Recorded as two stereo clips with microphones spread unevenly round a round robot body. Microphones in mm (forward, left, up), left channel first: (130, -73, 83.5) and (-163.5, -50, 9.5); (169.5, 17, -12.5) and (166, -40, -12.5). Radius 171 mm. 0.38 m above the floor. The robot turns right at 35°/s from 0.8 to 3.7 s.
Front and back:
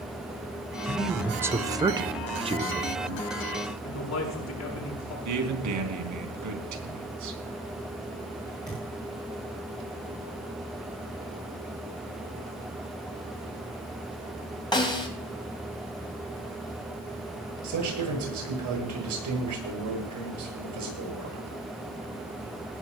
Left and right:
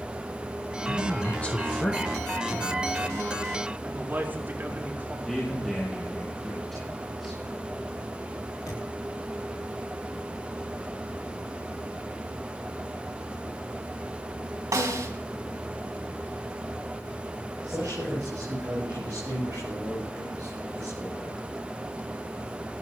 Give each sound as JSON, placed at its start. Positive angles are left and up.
{"t": 0.9, "sound": "a man speaking", "azimuth_deg": 105, "distance_m": 0.9}
{"t": 3.8, "sound": "a man speaking", "azimuth_deg": -40, "distance_m": 5.0}
{"t": 5.2, "sound": "a man speaking", "azimuth_deg": 175, "distance_m": 3.5}
{"t": 8.7, "sound": "a thud", "azimuth_deg": 95, "distance_m": 6.5}
{"t": 14.7, "sound": "a snare drum", "azimuth_deg": -85, "distance_m": 3.0}
{"t": 17.6, "sound": "a man speaking", "azimuth_deg": -165, "distance_m": 9.5}